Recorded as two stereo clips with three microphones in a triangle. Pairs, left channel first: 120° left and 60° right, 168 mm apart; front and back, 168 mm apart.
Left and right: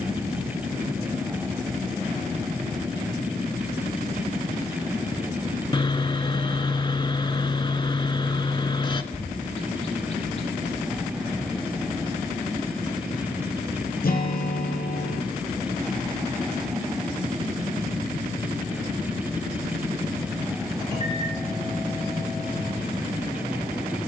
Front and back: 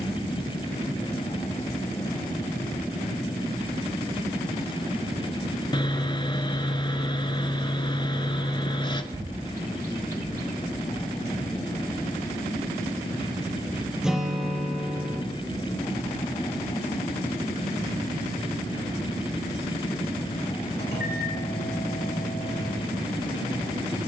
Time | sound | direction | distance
5.7 | sawing | 60° left | 0.7 m
9.1 | a bird | 165° left | 1.0 m
14.0 | a guitar | 95° left | 1.8 m
20.8 | a microwave | straight ahead | 4.5 m